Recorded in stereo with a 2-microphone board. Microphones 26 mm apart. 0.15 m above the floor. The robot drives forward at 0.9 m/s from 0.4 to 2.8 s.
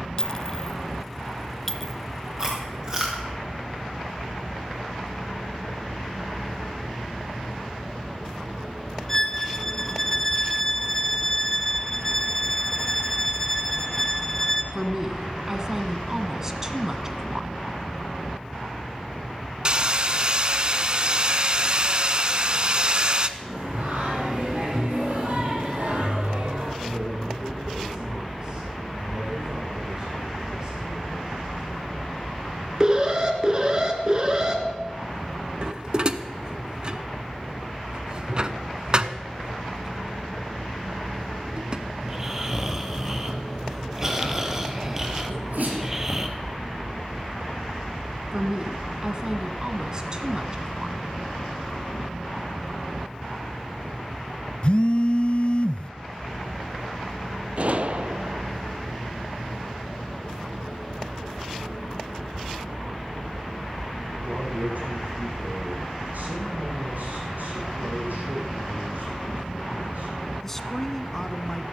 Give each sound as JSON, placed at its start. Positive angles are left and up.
{"t": 0.2, "sound": "a clink", "side_deg": 25, "distance_m": 0.7}
{"t": 2.4, "sound": "chewing", "side_deg": -25, "distance_m": 6.0}
{"t": 9.1, "sound": "a violin", "side_deg": 10, "distance_m": 1.6}
{"t": 14.7, "sound": "a woman speaking", "side_deg": -20, "distance_m": 1.4}
{"t": 19.6, "sound": "hammering", "side_deg": -35, "distance_m": 0.8}
{"t": 23.4, "sound": "singing", "side_deg": -65, "distance_m": 5.5}
{"t": 26.8, "sound": "a man speaking", "side_deg": -30, "distance_m": 7.0}
{"t": 32.8, "sound": "an alarm", "side_deg": -30, "distance_m": 2.0}
{"t": 35.6, "sound": "dishes clattering", "side_deg": -35, "distance_m": 0.9}
{"t": 42.0, "sound": "snoring", "side_deg": -15, "distance_m": 1.8}
{"t": 45.3, "sound": "a sneeze", "side_deg": -75, "distance_m": 8.0}
{"t": 48.3, "sound": "a woman speaking", "side_deg": -30, "distance_m": 1.2}
{"t": 54.6, "sound": "a phone buzzing", "side_deg": 40, "distance_m": 0.5}
{"t": 57.6, "sound": "a gunshot", "side_deg": -55, "distance_m": 0.8}
{"t": 64.2, "sound": "a man speaking", "side_deg": -75, "distance_m": 7.0}
{"t": 70.4, "sound": "a man speaking", "side_deg": 10, "distance_m": 1.2}